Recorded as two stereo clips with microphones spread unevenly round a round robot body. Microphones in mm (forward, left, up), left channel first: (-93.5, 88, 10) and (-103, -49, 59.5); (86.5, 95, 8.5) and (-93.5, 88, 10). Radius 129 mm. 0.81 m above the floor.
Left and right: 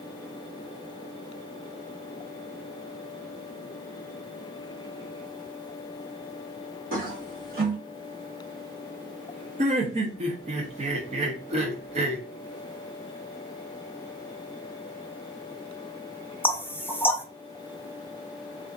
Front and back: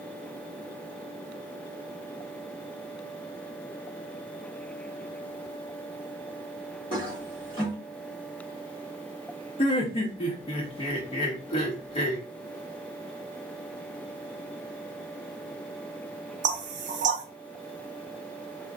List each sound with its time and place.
6.9 s a toilet flushing: 55° right, 0.9 m
9.6 s laughter: 45° right, 0.6 m
16.4 s knocking: 155° left, 0.6 m